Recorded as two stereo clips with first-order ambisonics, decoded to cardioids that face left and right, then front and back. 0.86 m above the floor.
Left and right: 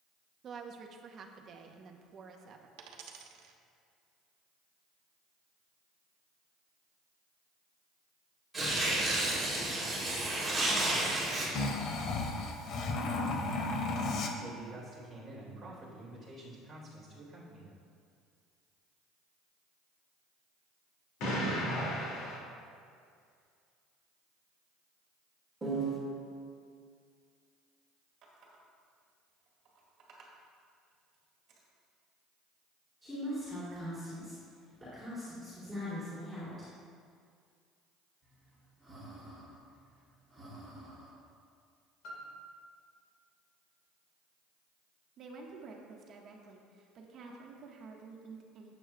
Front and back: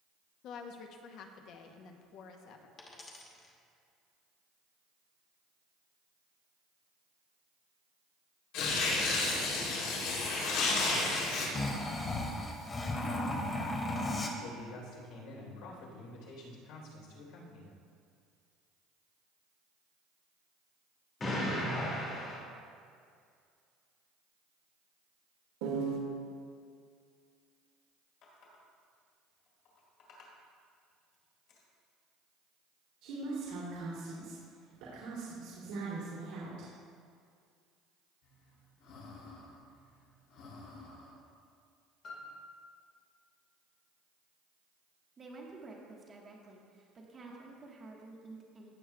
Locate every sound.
0.4 s a woman speaking: 35° right, 0.8 m
2.8 s a dropped coin: 70° right, 1.0 m
8.5 s tearing paper: 5° right, 3 m
11.6 s snoring: 65° left, 0.8 m
14.4 s a man speaking: 5° right, 3.5 m
21.2 s an explosion: 65° left, 2.5 m
25.6 s a piano: 175° right, 1.4 m
28.2 s a running tap: 40° right, 2.5 m
33.0 s a woman speaking: 175° left, 2.5 m
38.2 s breathing: 5° left, 2.5 m
42.0 s a piano: 55° left, 1.9 m
45.2 s a woman speaking: 120° right, 1.2 m